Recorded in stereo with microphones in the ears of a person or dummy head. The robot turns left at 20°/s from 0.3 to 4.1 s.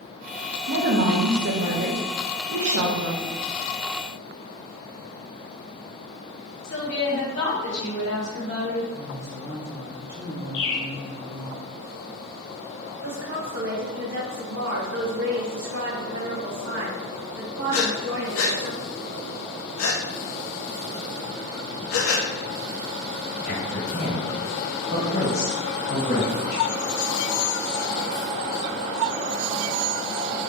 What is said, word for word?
Never mind, said Margaret. We shall go. Sylvia had thought that she would ask her mother. Was consolated in the depths of Mars, those rays described the venerable sign that Father joined us. What place? What place?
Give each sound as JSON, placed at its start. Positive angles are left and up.
{"t": 0.7, "sound": "a woman speaking", "azimuth_deg": -70, "distance_m": 0.7}
{"t": 6.6, "sound": "a woman speaking", "side_deg": 75, "distance_m": 1.7}
{"t": 8.9, "sound": "a woman speaking", "side_deg": -5, "distance_m": 0.8}
{"t": 10.5, "sound": "a bird", "side_deg": 75, "distance_m": 0.5}
{"t": 13.0, "sound": "a woman speaking", "side_deg": -70, "distance_m": 0.9}
{"t": 17.7, "sound": "breathing", "side_deg": 85, "distance_m": 0.6}
{"t": 23.4, "sound": "a man speaking", "side_deg": 55, "distance_m": 1.9}